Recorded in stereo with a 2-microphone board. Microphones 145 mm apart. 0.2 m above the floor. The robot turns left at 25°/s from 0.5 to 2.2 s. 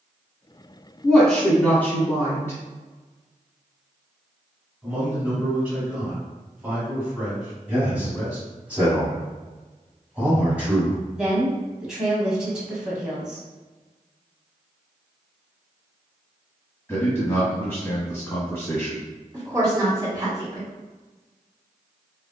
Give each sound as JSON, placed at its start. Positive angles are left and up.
{"t": 1.0, "sound": "a woman speaking", "side_deg": 0, "distance_m": 1.1}
{"t": 4.8, "sound": "a man speaking", "side_deg": -10, "distance_m": 1.8}
{"t": 7.7, "sound": "a man speaking", "side_deg": -10, "distance_m": 1.6}
{"t": 11.2, "sound": "a woman speaking", "side_deg": -5, "distance_m": 1.1}
{"t": 16.9, "sound": "a man speaking", "side_deg": 15, "distance_m": 1.6}
{"t": 19.3, "sound": "a woman speaking", "side_deg": -25, "distance_m": 1.7}